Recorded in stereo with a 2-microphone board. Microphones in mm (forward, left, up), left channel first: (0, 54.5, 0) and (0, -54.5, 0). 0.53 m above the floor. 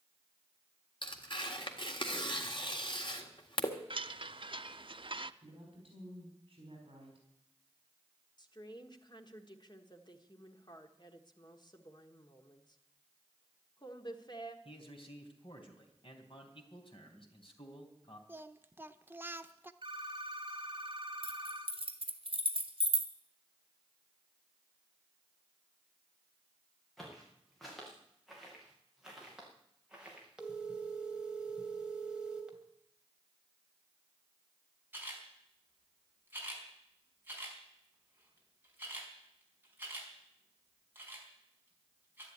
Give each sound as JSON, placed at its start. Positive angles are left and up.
{"t": 1.0, "sound": "tearing paper", "side_deg": 50, "distance_m": 1.8}
{"t": 3.9, "sound": "a chime", "side_deg": -50, "distance_m": 0.5}
{"t": 5.4, "sound": "a woman speaking", "side_deg": -55, "distance_m": 4.5}
{"t": 8.4, "sound": "a woman speaking", "side_deg": 40, "distance_m": 1.5}
{"t": 14.7, "sound": "a man speaking", "side_deg": 50, "distance_m": 3.0}
{"t": 18.3, "sound": "singing", "side_deg": -20, "distance_m": 0.7}
{"t": 19.8, "sound": "a phone ringing", "side_deg": -50, "distance_m": 1.8}
{"t": 21.2, "sound": "keys jangling", "side_deg": -55, "distance_m": 2.0}
{"t": 27.0, "sound": "footsteps", "side_deg": 0, "distance_m": 7.0}
{"t": 30.4, "sound": "a phone ringing", "side_deg": -10, "distance_m": 2.5}
{"t": 34.9, "sound": "a camera shutter", "side_deg": -20, "distance_m": 4.5}